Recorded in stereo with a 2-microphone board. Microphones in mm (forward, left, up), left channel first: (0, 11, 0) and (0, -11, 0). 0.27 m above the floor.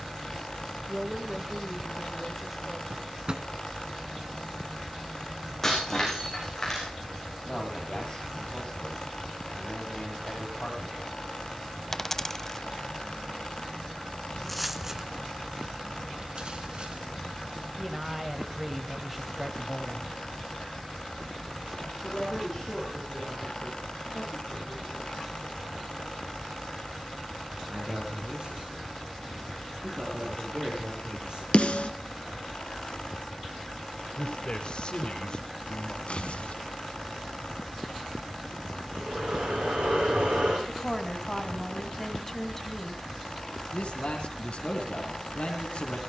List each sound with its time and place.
0.9 s a woman speaking: 5° right (ahead or behind), 1.0 m
2.9 s a drawer: 50° right (ahead or behind), 1.4 m
5.6 s breaking glass: 15° left (ahead or behind), 8 m
7.5 s a man speaking: 35° left (ahead or behind), 9 m
11.9 s a dropped coin: 25° left (ahead or behind), 0.6 m
14.3 s footsteps: 20° left (ahead or behind), 0.5 m; by 17.7 s 55° right (ahead or behind), 2.5 m
17.8 s a man speaking: 5° right (ahead or behind), 1.4 m
22.0 s a woman speaking: 10° left (ahead or behind), 7 m
27.7 s a man speaking: 40° right (ahead or behind), 5 m
31.5 s a snare drum: 75° left (ahead or behind), 1.5 m
34.2 s a man speaking: 50° left (ahead or behind), 3.5 m
36.1 s tearing paper: 65° left (ahead or behind), 1.1 m
38.9 s breathing: 65° right (ahead or behind), 7.5 m
40.7 s a woman speaking: 20° left (ahead or behind), 2.5 m
43.7 s a man speaking: 60° left (ahead or behind), 3 m